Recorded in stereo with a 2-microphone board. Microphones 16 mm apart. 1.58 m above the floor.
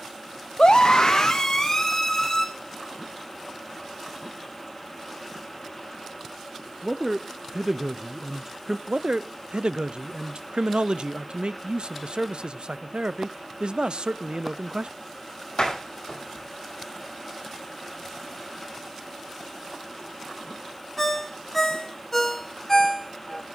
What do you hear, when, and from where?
0.6 s a scream: 80° left, 0.6 m; by 2.5 s 50° left (ahead or behind), 1.8 m
6.8 s a man speaking: 25° right (ahead or behind), 0.8 m
8.9 s a man speaking: 80° right, 0.5 m
15.6 s a door slam: 60° left (ahead or behind), 8.5 m
21.0 s a ringtone: 15° left (ahead or behind), 1.5 m